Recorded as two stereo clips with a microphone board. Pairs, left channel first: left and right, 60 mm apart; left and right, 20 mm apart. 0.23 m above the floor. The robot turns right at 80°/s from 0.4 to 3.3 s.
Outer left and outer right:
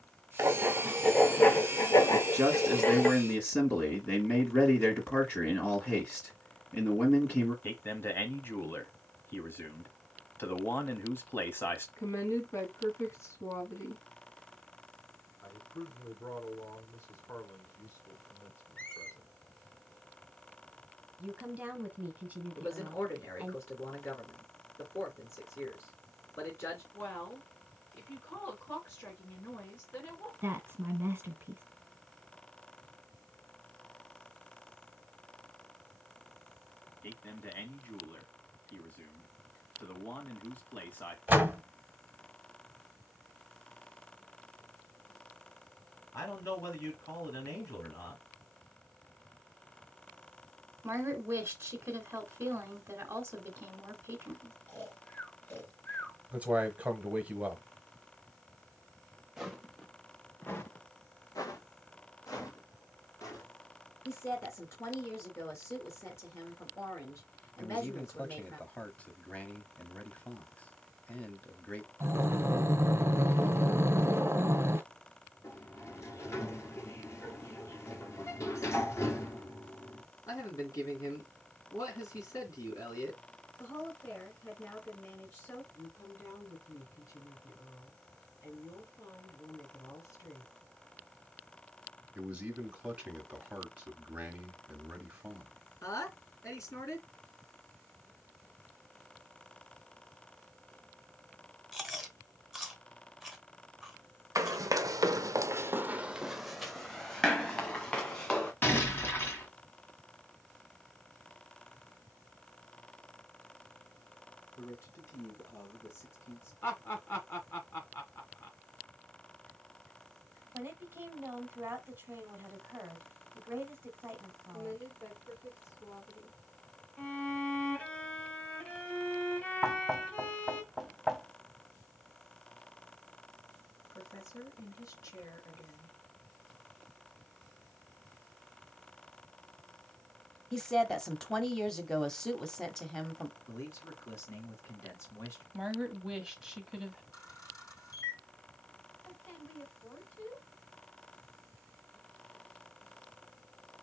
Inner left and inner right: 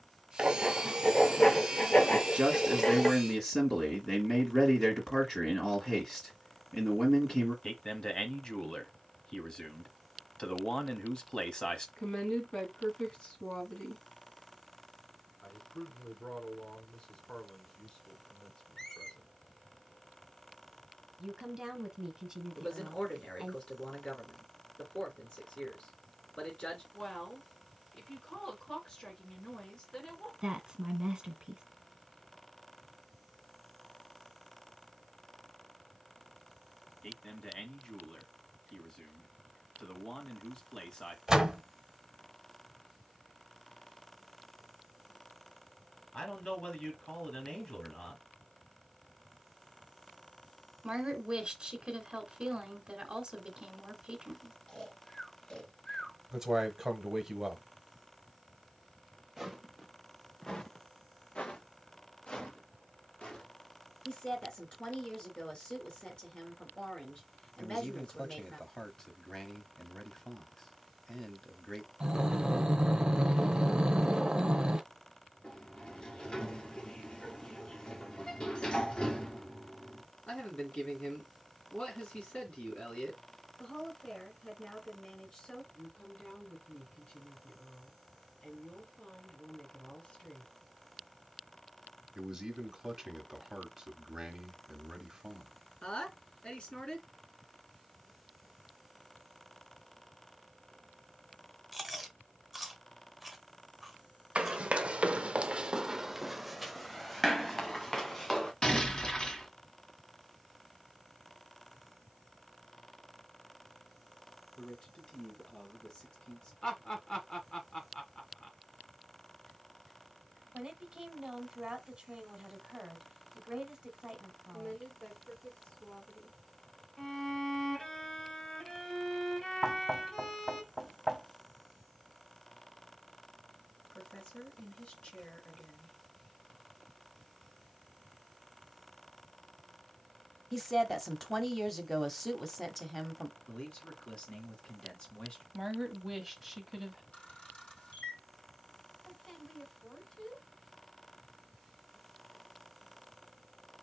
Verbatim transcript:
Just as they were in the assembly, they made ready their departure in all haste, and the women came. Take them to any jeweler, he resumed, to the one in whose place I commended by perfect suavity. I had prudently brought along Missus Harlan's useful commencement present. You come down with me, continued the It was Earl, an ordinary Costaguana government, the fourth in six years. But it judged... Well, if you call a clock striking a noise, then it won't... That's my masterpiece. Take them to any jeweler, he resumed, to the one in whose place I... I don't know whether you'd call it an angel or not. Margaret wished she could have helped feeling that it also became more patronizing. That's why I've come to wake you up. He said that some twenty years ago a suit was sent to him from Orange, and it was even clutching at the hearts of Granny and Reddy Fox, and of great... I haven't been giving him... What has he said to you, Elliot? The whole affair had now been managed so... You come down with me, continued the Earl, and you'll find we'll make it all straight. It was even clutching at the hearts of Granny and Reddy Fox. Huh? Eddie snorted? The recitative of the sixteenth... When it became known throughout the train what had occurred, the greatest excitement followed. Commended by perfect suavity. Professor in his chair again. He said that some twenty years ago a suit was sent to him from... The leaves were glistening with condensed moisture. Margaret wished she could have... But can we afford to?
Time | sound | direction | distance
0.4 | writing | 55° right | 0.7 m
2.1 | a man speaking | 65° right | 1.8 m
7.6 | a man speaking | 40° left (ahead or behind) | 1.1 m
12.0 | a woman speaking | 50° left (ahead or behind) | 1.7 m
15.4 | a man speaking | 40° left (ahead or behind) | 2.0 m
18.8 | a squeak | 25° left (ahead or behind) | 1.4 m
21.2 | a woman speaking | 25° right (ahead or behind) | 1.1 m
22.6 | a man speaking | 50° left (ahead or behind) | 3 m
26.9 | a woman speaking | 40° left (ahead or behind) | 2.5 m
30.4 | a woman speaking | 35° right (ahead or behind) | 1.2 m
37.0 | a man speaking | 30° left (ahead or behind) | 1.8 m
41.3 | a door slam | 30° right (ahead or behind) | 1.0 m
46.1 | a man speaking | 60° left (ahead or behind) | 3.5 m
50.8 | a woman speaking | 35° right (ahead or behind) | 1.4 m
54.7 | snoring | 35° left (ahead or behind) | 1.9 m
56.3 | a man speaking | 25° right (ahead or behind) | 1.0 m
59.4 | footsteps | 5° right (ahead or behind) | 1.5 m
64.0 | a woman speaking | 50° left (ahead or behind) | 3 m
67.6 | a man speaking | 20° left (ahead or behind) | 1.0 m
72.0 | breathing | 45° right (ahead or behind) | 0.7 m
75.4 | a sliding door | 50° left (ahead or behind) | 1.4 m
80.3 | a man speaking | 65° left (ahead or behind) | 3 m
83.6 | a woman speaking | 35° left (ahead or behind) | 2.5 m
85.7 | a woman speaking | 60° left (ahead or behind) | 2.5 m
92.2 | a man speaking | 15° right (ahead or behind) | 1.4 m
95.8 | a woman speaking | 60° left (ahead or behind) | 3.5 m
101.7 | chewing | centre (ahead or behind) | 1.2 m
104.3 | running footsteps | 65° right (ahead or behind) | 0.9 m
108.6 | an explosion | 35° left (ahead or behind) | 1.9 m
114.6 | a man speaking | 45° left (ahead or behind) | 2.5 m
116.6 | laughter | 40° left (ahead or behind) | 2 m
120.5 | a woman speaking | 35° right (ahead or behind) | 1.6 m
124.5 | a woman speaking | 50° left (ahead or behind) | 2.0 m
127.0 | a violin | 20° left (ahead or behind) | 1.6 m
129.6 | knocking | 5° right (ahead or behind) | 0.7 m
133.8 | a woman speaking | 65° left (ahead or behind) | 3 m
140.5 | a woman speaking | 5° left (ahead or behind) | 1.0 m
143.5 | a man speaking | 50° left (ahead or behind) | 2.5 m
145.5 | a woman speaking | 10° right (ahead or behind) | 1.2 m
147.1 | a camera shutter | 70° left (ahead or behind) | 3 m
149.1 | a woman speaking | 30° left (ahead or behind) | 2 m